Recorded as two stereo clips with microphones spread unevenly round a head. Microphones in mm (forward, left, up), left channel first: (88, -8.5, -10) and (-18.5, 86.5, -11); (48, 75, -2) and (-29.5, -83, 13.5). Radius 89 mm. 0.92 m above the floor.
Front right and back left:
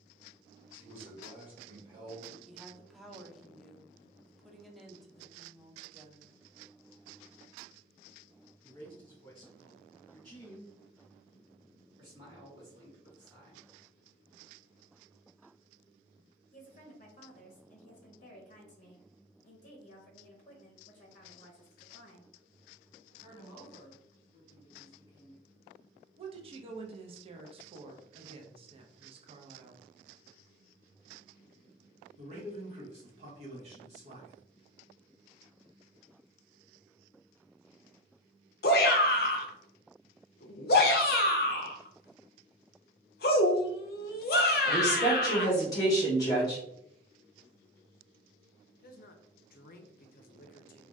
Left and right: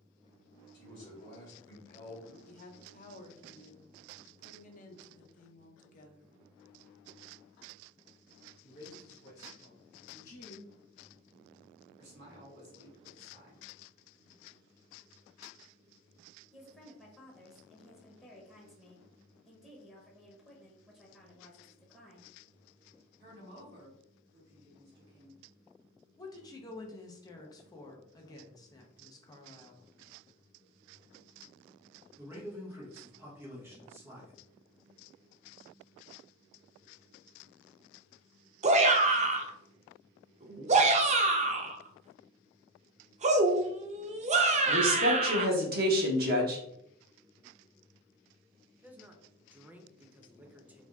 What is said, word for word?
He was at last compelled. He had the power in you, putting an end to the dream altogether. He raised his voice. Eugene. Her smile was linked with a sigh. He is a friend of my father's, and he has been very kind to me. Indeed, he offered me an appointment, which I found it wisest to decline. Turn him over, repeated Mister King. What did she go into hysterics for? Again, snapped Miss Carlyle. The rate of increase of population is slacking. I respect your hesitation, Judge.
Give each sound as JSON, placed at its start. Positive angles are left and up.
{"t": 0.7, "sound": "a man speaking", "azimuth_deg": 120, "distance_m": 1.3}
{"t": 2.5, "sound": "a woman speaking", "azimuth_deg": 50, "distance_m": 0.6}
{"t": 8.6, "sound": "a man speaking", "azimuth_deg": 30, "distance_m": 1.2}
{"t": 12.0, "sound": "a man speaking", "azimuth_deg": -155, "distance_m": 1.5}
{"t": 16.5, "sound": "a woman speaking", "azimuth_deg": -25, "distance_m": 0.7}
{"t": 23.2, "sound": "a woman speaking", "azimuth_deg": -150, "distance_m": 1.5}
{"t": 26.2, "sound": "a woman speaking", "azimuth_deg": 120, "distance_m": 0.5}
{"t": 32.2, "sound": "a man speaking", "azimuth_deg": 165, "distance_m": 1.0}
{"t": 38.6, "sound": "a shout", "azimuth_deg": -65, "distance_m": 0.5}
{"t": 44.6, "sound": "a woman speaking", "azimuth_deg": -105, "distance_m": 0.9}
{"t": 48.8, "sound": "a man speaking", "azimuth_deg": -35, "distance_m": 0.5}